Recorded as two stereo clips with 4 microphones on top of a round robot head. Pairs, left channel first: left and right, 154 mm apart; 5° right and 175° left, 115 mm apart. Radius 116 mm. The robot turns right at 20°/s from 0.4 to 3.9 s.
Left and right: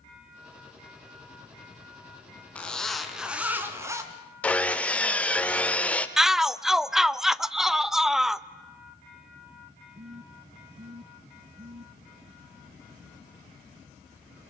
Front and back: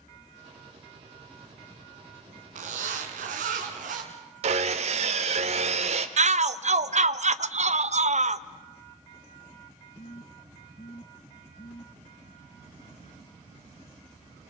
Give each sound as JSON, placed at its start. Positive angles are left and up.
{"t": 2.5, "sound": "a zipper", "azimuth_deg": 170, "distance_m": 2.5}
{"t": 4.4, "sound": "sawing", "azimuth_deg": 170, "distance_m": 0.8}
{"t": 6.2, "sound": "a shout", "azimuth_deg": -175, "distance_m": 0.7}
{"t": 9.9, "sound": "a phone buzzing", "azimuth_deg": -55, "distance_m": 0.9}